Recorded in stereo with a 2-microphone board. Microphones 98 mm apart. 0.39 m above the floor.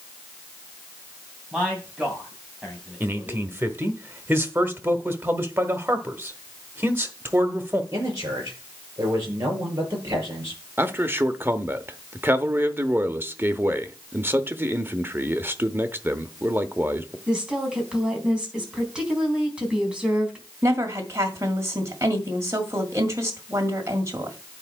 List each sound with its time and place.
1.5 s a man speaking: 10° right (ahead or behind), 2.5 m
3.0 s a man speaking: 20° right (ahead or behind), 1.1 m
7.9 s a man speaking: 35° right (ahead or behind), 6.5 m
10.8 s a man speaking: 25° right (ahead or behind), 0.8 m
17.3 s a woman speaking: 10° right (ahead or behind), 4 m
20.6 s a woman speaking: 35° right (ahead or behind), 1.9 m